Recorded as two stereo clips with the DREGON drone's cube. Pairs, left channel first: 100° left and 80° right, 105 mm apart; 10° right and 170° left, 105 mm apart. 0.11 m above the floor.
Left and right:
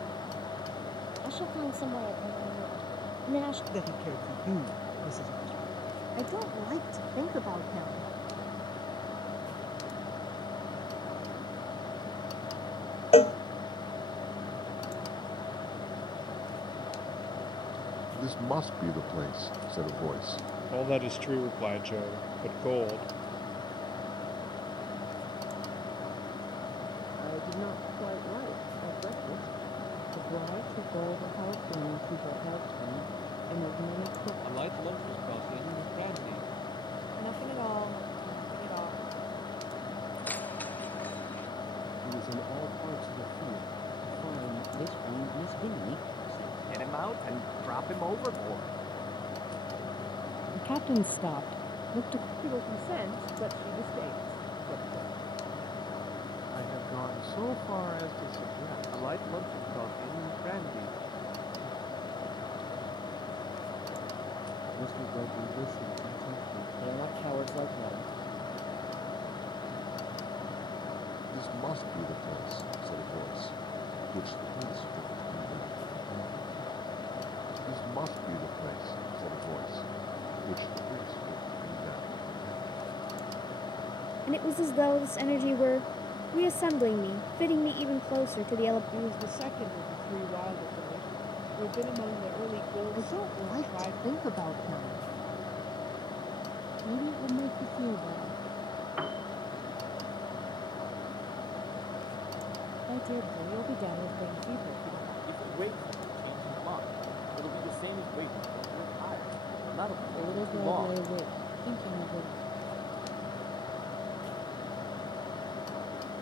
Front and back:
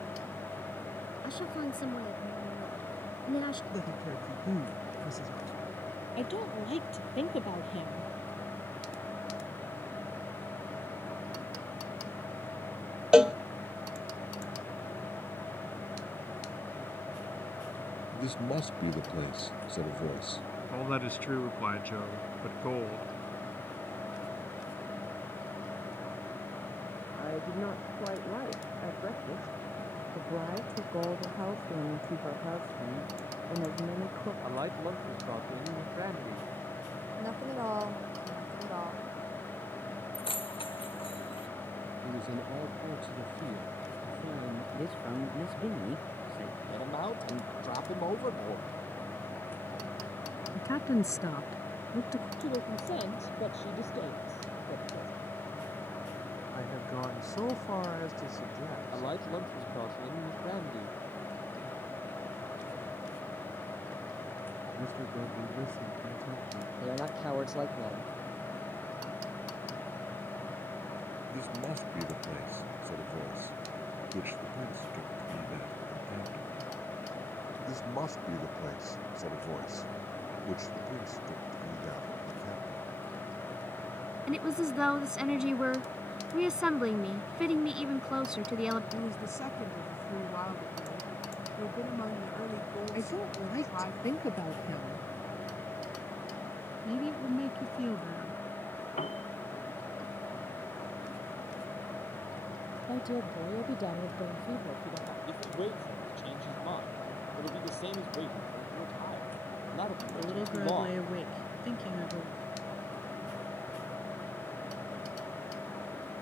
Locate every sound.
1.2 s a woman speaking: straight ahead
3.7 s a woman speaking: 5° left
6.2 s a woman speaking: 25° right
13.1 s a cowbell: 85° left
18.1 s a man speaking: 5° right
20.7 s a man speaking: 30° left
27.2 s a woman speaking: 55° left
30.1 s a woman speaking: 100° left
34.4 s a man speaking: 110° left
37.2 s a woman speaking: 105° left
40.1 s keys jangling: 25° left
42.0 s a man speaking: 140° left
44.8 s a man speaking: 80° left
46.7 s a man speaking: 25° left
50.5 s a woman speaking: 30° left
52.4 s a woman speaking: 10° right
56.5 s a man speaking: 50° left
58.9 s a man speaking: 35° left
64.7 s a man speaking: 115° left
66.8 s a man speaking: 85° left
71.2 s a man speaking: 105° left
77.6 s a man speaking: 50° left
84.3 s a woman speaking: 95° left
88.9 s a woman speaking: 15° right
92.9 s a woman speaking: 45° left
96.8 s a woman speaking: 70° left
99.0 s a piano: 5° right
102.9 s a woman speaking: 65° right
105.3 s a man speaking: 30° right
110.1 s a woman speaking: 70° left